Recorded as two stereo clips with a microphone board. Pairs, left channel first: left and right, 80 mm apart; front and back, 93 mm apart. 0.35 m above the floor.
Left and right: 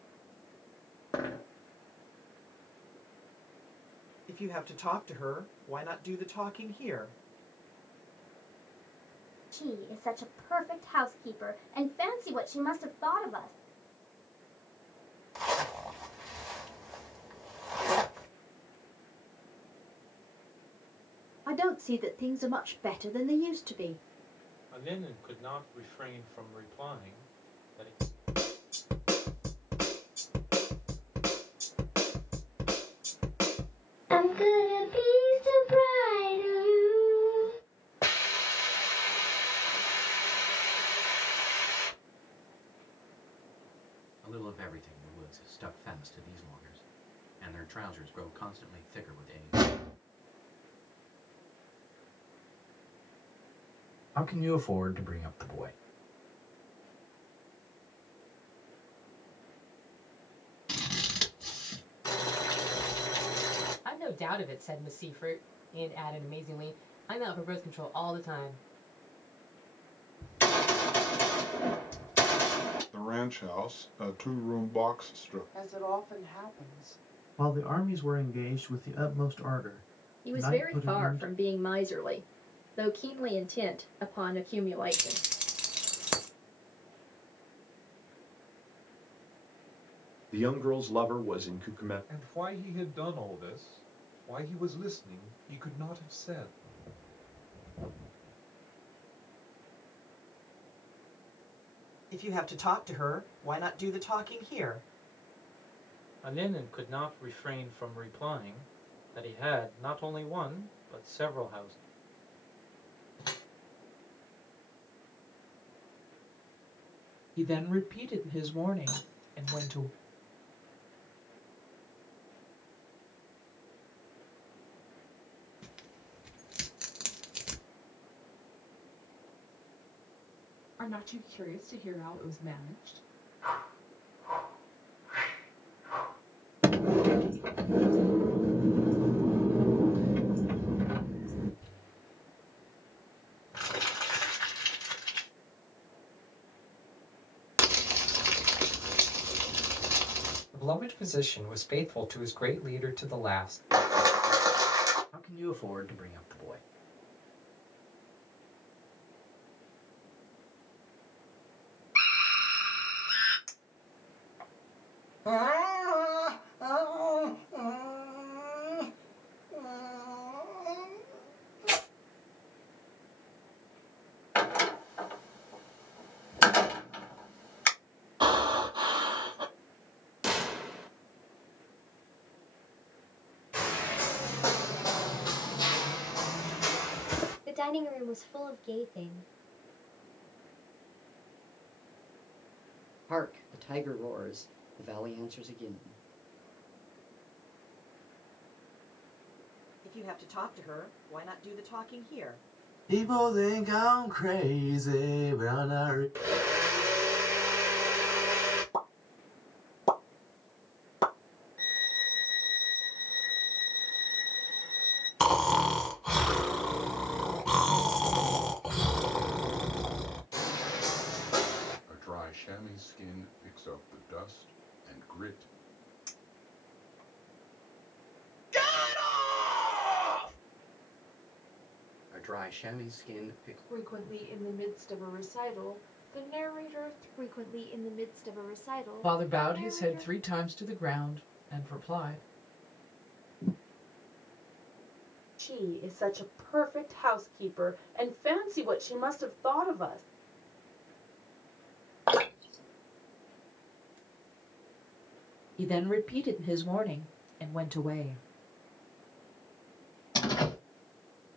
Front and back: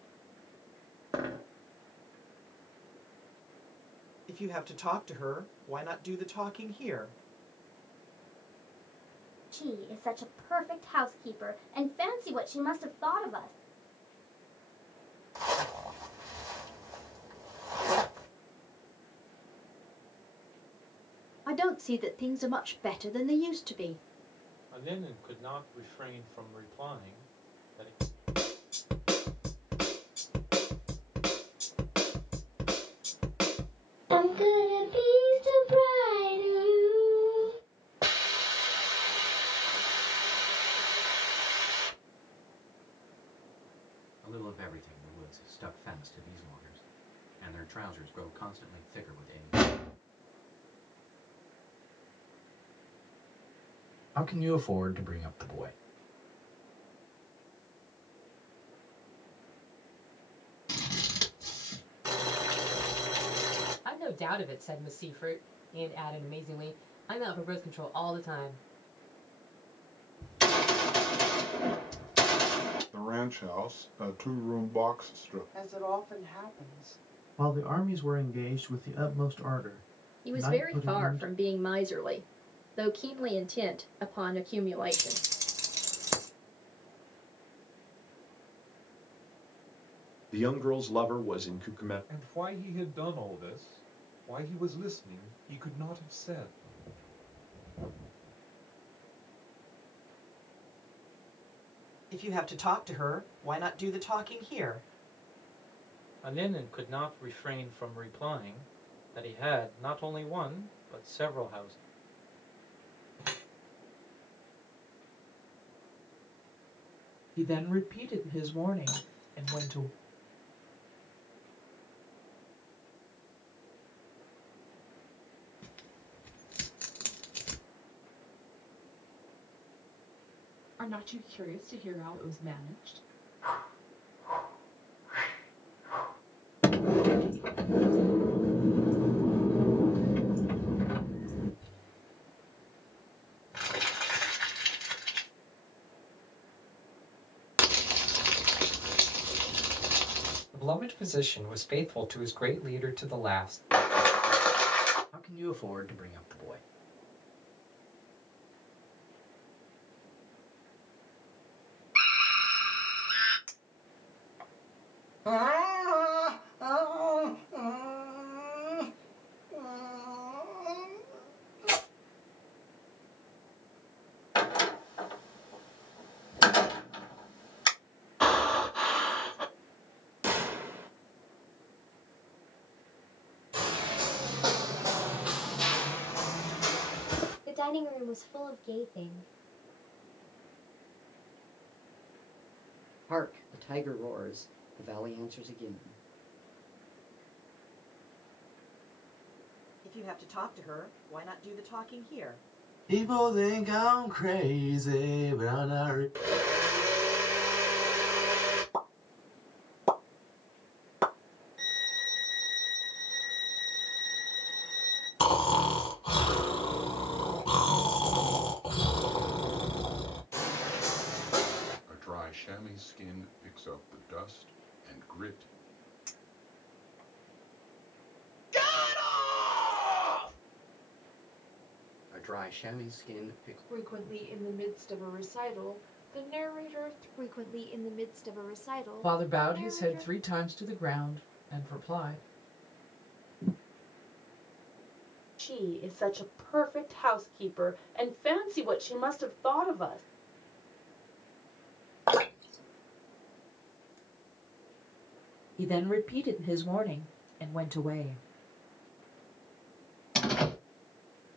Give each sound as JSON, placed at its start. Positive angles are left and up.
{"t": 1.1, "sound": "a dropped coin", "azimuth_deg": 125, "distance_m": 1.0}
{"t": 4.3, "sound": "a man speaking", "azimuth_deg": 100, "distance_m": 1.0}
{"t": 9.5, "sound": "a woman speaking", "azimuth_deg": 115, "distance_m": 1.4}
{"t": 15.3, "sound": "a zipper", "azimuth_deg": -175, "distance_m": 1.4}
{"t": 21.5, "sound": "a woman speaking", "azimuth_deg": -85, "distance_m": 0.9}
{"t": 24.7, "sound": "a man speaking", "azimuth_deg": 170, "distance_m": 1.7}
{"t": 28.0, "sound": "a snare drum", "azimuth_deg": -105, "distance_m": 1.5}
{"t": 34.1, "sound": "singing", "azimuth_deg": 165, "distance_m": 0.5}
{"t": 38.0, "sound": "a hiss", "azimuth_deg": 135, "distance_m": 1.3}
{"t": 44.2, "sound": "a man speaking", "azimuth_deg": 35, "distance_m": 2.0}
{"t": 49.5, "sound": "a whoosh", "azimuth_deg": -100, "distance_m": 0.7}
{"t": 54.1, "sound": "a man speaking", "azimuth_deg": 115, "distance_m": 1.9}
{"t": 60.7, "sound": "scissors", "azimuth_deg": 20, "distance_m": 1.5}
{"t": 62.0, "sound": "boiling", "azimuth_deg": 125, "distance_m": 1.1}
{"t": 63.9, "sound": "a man speaking", "azimuth_deg": 40, "distance_m": 2.0}
{"t": 70.2, "sound": "a gunshot", "azimuth_deg": 80, "distance_m": 1.6}
{"t": 72.9, "sound": "a man speaking", "azimuth_deg": 165, "distance_m": 0.9}
{"t": 75.5, "sound": "a woman speaking", "azimuth_deg": 80, "distance_m": 2.0}
{"t": 77.4, "sound": "a man speaking", "azimuth_deg": 125, "distance_m": 1.7}
{"t": 80.2, "sound": "a woman speaking", "azimuth_deg": 120, "distance_m": 0.9}
{"t": 84.9, "sound": "keys jangling", "azimuth_deg": -160, "distance_m": 0.6}
{"t": 90.3, "sound": "a man speaking", "azimuth_deg": -70, "distance_m": 0.9}
{"t": 92.1, "sound": "a man speaking", "azimuth_deg": -140, "distance_m": 1.1}
{"t": 96.6, "sound": "breathing", "azimuth_deg": -135, "distance_m": 1.1}
{"t": 102.1, "sound": "a man speaking", "azimuth_deg": 90, "distance_m": 2.0}
{"t": 106.2, "sound": "a man speaking", "azimuth_deg": 55, "distance_m": 1.6}
{"t": 113.2, "sound": "dripping", "azimuth_deg": 110, "distance_m": 0.5}
{"t": 117.4, "sound": "a woman speaking", "azimuth_deg": 25, "distance_m": 1.5}
{"t": 118.9, "sound": "a rattle", "azimuth_deg": -70, "distance_m": 1.5}
{"t": 125.6, "sound": "tearing paper", "azimuth_deg": -30, "distance_m": 0.5}
{"t": 130.8, "sound": "a woman speaking", "azimuth_deg": 105, "distance_m": 2.0}
{"t": 133.4, "sound": "a whoosh", "azimuth_deg": 5, "distance_m": 1.4}
{"t": 136.6, "sound": "a sliding door", "azimuth_deg": -50, "distance_m": 0.6}
{"t": 141.6, "sound": "crumpling", "azimuth_deg": 90, "distance_m": 2.0}
{"t": 147.6, "sound": "crumpling", "azimuth_deg": -125, "distance_m": 0.7}
{"t": 150.5, "sound": "a man speaking", "azimuth_deg": 100, "distance_m": 1.8}
{"t": 153.7, "sound": "crushing", "azimuth_deg": -70, "distance_m": 0.7}
{"t": 155.1, "sound": "a man speaking", "azimuth_deg": 60, "distance_m": 1.2}
{"t": 161.9, "sound": "a scream", "azimuth_deg": 70, "distance_m": 1.7}
{"t": 163.5, "sound": "a clink", "azimuth_deg": 120, "distance_m": 0.7}
{"t": 165.2, "sound": "crying", "azimuth_deg": 75, "distance_m": 1.3}
{"t": 171.7, "sound": "tearing paper", "azimuth_deg": -145, "distance_m": 1.2}
{"t": 174.3, "sound": "a door slam", "azimuth_deg": 30, "distance_m": 1.3}
{"t": 178.2, "sound": "breathing", "azimuth_deg": -85, "distance_m": 0.6}
{"t": 180.2, "sound": "a gunshot", "azimuth_deg": -165, "distance_m": 0.5}
{"t": 183.5, "sound": "footsteps", "azimuth_deg": 165, "distance_m": 1.2}
{"t": 187.5, "sound": "a woman speaking", "azimuth_deg": 10, "distance_m": 1.1}
{"t": 193.1, "sound": "a man speaking", "azimuth_deg": -150, "distance_m": 0.9}
{"t": 199.8, "sound": "a man speaking", "azimuth_deg": 80, "distance_m": 1.6}
{"t": 202.9, "sound": "singing", "azimuth_deg": 85, "distance_m": 2.0}
{"t": 206.2, "sound": "a blender", "azimuth_deg": -130, "distance_m": 0.9}
{"t": 208.7, "sound": "a pop", "azimuth_deg": 110, "distance_m": 1.3}
{"t": 211.6, "sound": "a violin", "azimuth_deg": 80, "distance_m": 0.8}
{"t": 215.2, "sound": "snoring", "azimuth_deg": 5, "distance_m": 0.7}
{"t": 220.3, "sound": "footsteps", "azimuth_deg": 55, "distance_m": 0.6}
{"t": 221.9, "sound": "a man speaking", "azimuth_deg": 90, "distance_m": 1.6}
{"t": 226.1, "sound": "a clink", "azimuth_deg": 100, "distance_m": 1.8}
{"t": 228.5, "sound": "a shout", "azimuth_deg": 40, "distance_m": 1.4}
{"t": 232.1, "sound": "a man speaking", "azimuth_deg": -15, "distance_m": 1.0}
{"t": 233.7, "sound": "a woman speaking", "azimuth_deg": 125, "distance_m": 1.7}
{"t": 237.2, "sound": "a woman speaking", "azimuth_deg": 75, "distance_m": 0.8}
{"t": 239.0, "sound": "a woman speaking", "azimuth_deg": 35, "distance_m": 1.9}
{"t": 243.4, "sound": "a thud", "azimuth_deg": 100, "distance_m": 1.3}
{"t": 245.4, "sound": "a woman speaking", "azimuth_deg": -80, "distance_m": 1.2}
{"t": 252.1, "sound": "dripping", "azimuth_deg": -140, "distance_m": 0.7}
{"t": 255.6, "sound": "a woman speaking", "azimuth_deg": 40, "distance_m": 1.0}
{"t": 260.1, "sound": "a door slam", "azimuth_deg": 85, "distance_m": 1.0}